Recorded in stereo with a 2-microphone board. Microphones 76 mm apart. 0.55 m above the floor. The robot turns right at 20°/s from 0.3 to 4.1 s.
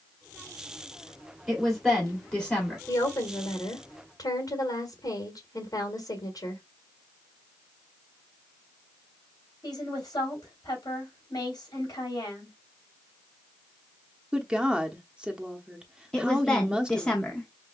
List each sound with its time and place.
1.5 s a woman speaking: 5° right (ahead or behind), 2.5 m; by 2.8 s 15° left (ahead or behind), 2.5 m
2.9 s a woman speaking: 35° left (ahead or behind), 1.7 m; by 6.6 s 55° left (ahead or behind), 1.7 m
9.6 s a woman speaking: 55° left (ahead or behind), 3 m
14.3 s a woman speaking: 10° right (ahead or behind), 0.9 m
16.1 s a woman speaking: 10° left (ahead or behind), 0.8 m